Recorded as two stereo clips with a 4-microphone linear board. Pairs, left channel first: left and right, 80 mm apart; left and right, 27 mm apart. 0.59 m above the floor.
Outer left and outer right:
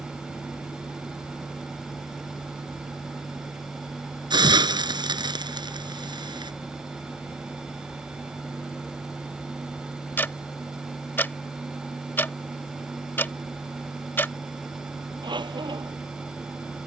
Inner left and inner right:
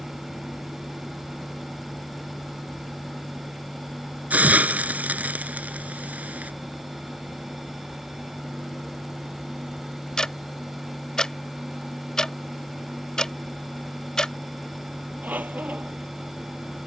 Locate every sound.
4.3 s a hiss: 70° right (ahead or behind)
10.2 s ticking: 25° left (ahead or behind)
15.2 s a squeak: 80° right